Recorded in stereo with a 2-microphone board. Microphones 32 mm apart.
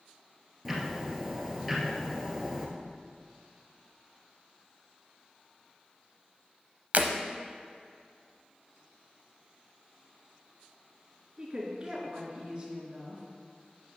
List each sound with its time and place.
0.7 s ticking: 5° right (ahead or behind), 1.7 m
6.9 s breaking glass: 60° right (ahead or behind), 0.8 m
11.4 s a woman speaking: 20° right (ahead or behind), 2.5 m